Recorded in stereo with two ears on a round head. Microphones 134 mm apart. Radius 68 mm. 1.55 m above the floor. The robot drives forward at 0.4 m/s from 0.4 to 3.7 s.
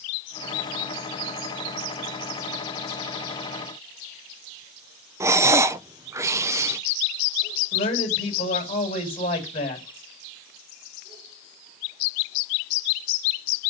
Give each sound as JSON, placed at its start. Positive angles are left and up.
{"t": 5.2, "sound": "breathing", "side_deg": -20, "distance_m": 0.7}
{"t": 7.7, "sound": "a man speaking", "side_deg": 40, "distance_m": 6.0}